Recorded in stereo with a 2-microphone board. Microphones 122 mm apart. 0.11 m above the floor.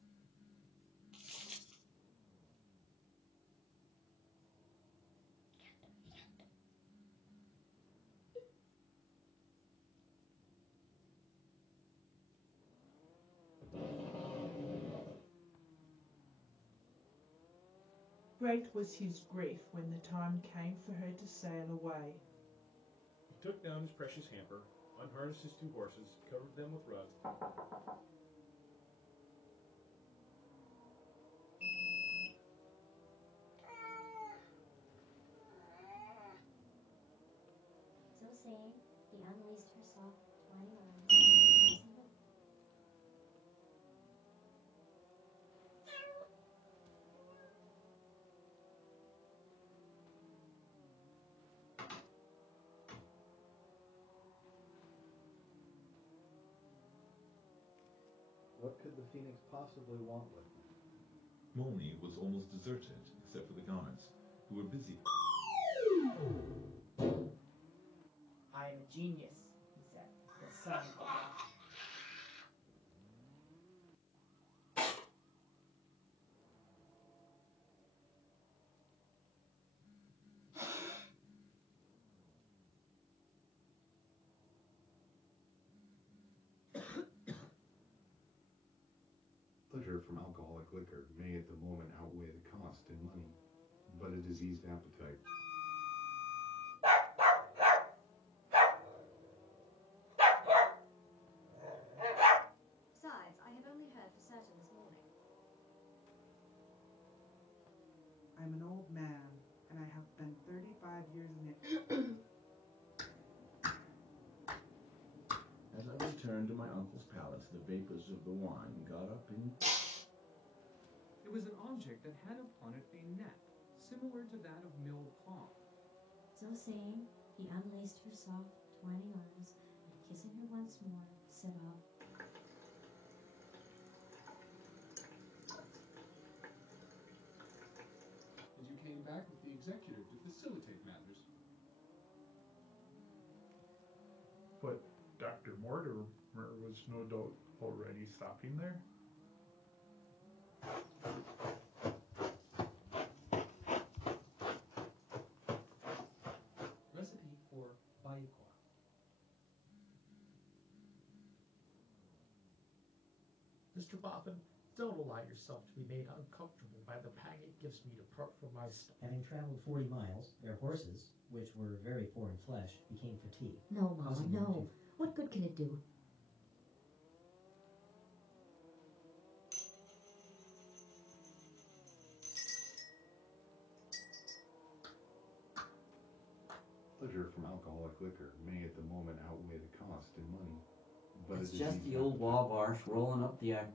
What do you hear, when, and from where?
1.1 s crumpling: 5° right (ahead or behind), 1.3 m
5.5 s whispering: 5° left (ahead or behind), 2 m
8.3 s a cowbell: 40° left (ahead or behind), 1.2 m
13.6 s tape being pulled: 10° left (ahead or behind), 2.5 m
18.4 s a woman speaking: 20° right (ahead or behind), 2 m
23.3 s a man speaking: 30° left (ahead or behind), 1.3 m
27.2 s knocking: 15° right (ahead or behind), 1.1 m
31.6 s an alarm: 10° right (ahead or behind), 2.5 m
33.5 s a cat meowing: 10° right (ahead or behind), 3 m
38.1 s a woman speaking: 25° right (ahead or behind), 3.5 m
41.1 s an alarm: 5° left (ahead or behind), 1.9 m
45.9 s a cat meowing: 50° right (ahead or behind), 1.7 m
51.8 s a cupboard door: 10° left (ahead or behind), 2 m
58.6 s a man speaking: 15° left (ahead or behind), 2.5 m
61.5 s a man speaking: 15° right (ahead or behind), 1.1 m
65.0 s crushing: 25° left (ahead or behind), 1.5 m
68.5 s a man speaking: 40° right (ahead or behind), 1.6 m
70.3 s a cough: 5° left (ahead or behind), 2.0 m
74.8 s tearing paper: 10° left (ahead or behind), 2.0 m
80.5 s breathing: 20° right (ahead or behind), 0.5 m
86.7 s a cough: 10° left (ahead or behind), 1.1 m
89.7 s a man speaking: centre (ahead or behind), 2.5 m
95.2 s a flute: 10° left (ahead or behind), 3 m
96.8 s a dog barking: 50° right (ahead or behind), 1.9 m
103.0 s a woman speaking: 25° left (ahead or behind), 1.2 m
108.4 s a woman speaking: 20° left (ahead or behind), 1.2 m
111.6 s throat clearing: 25° right (ahead or behind), 0.7 m
113.0 s a clap: 20° right (ahead or behind), 3.5 m
115.7 s a man speaking: 15° right (ahead or behind), 1.1 m
119.6 s breaking glass: 70° right (ahead or behind), 1.5 m
121.2 s a man speaking: 5° left (ahead or behind), 1.1 m
126.4 s a woman speaking: 30° right (ahead or behind), 1.7 m
132.0 s a running tap: 20° right (ahead or behind), 0.9 m
138.6 s a man speaking: 35° left (ahead or behind), 1.6 m
144.6 s a man speaking: 20° right (ahead or behind), 1.2 m
150.6 s running footsteps: 15° left (ahead or behind), 2.5 m; by 156.8 s 10° left (ahead or behind), 2.5 m
156.9 s a man speaking: 40° right (ahead or behind), 2.5 m
163.8 s a man speaking: 20° right (ahead or behind), 1.3 m
169.0 s a man speaking: 30° right (ahead or behind), 4 m
173.7 s a woman speaking: 25° right (ahead or behind), 1.1 m
179.5 s dishes clattering: 25° left (ahead or behind), 1.7 m
182.4 s a bell: 25° left (ahead or behind), 1.7 m
184.8 s a clap: 30° right (ahead or behind), 2 m
187.0 s a man speaking: 15° left (ahead or behind), 2.5 m
191.3 s a man speaking: 20° left (ahead or behind), 2.5 m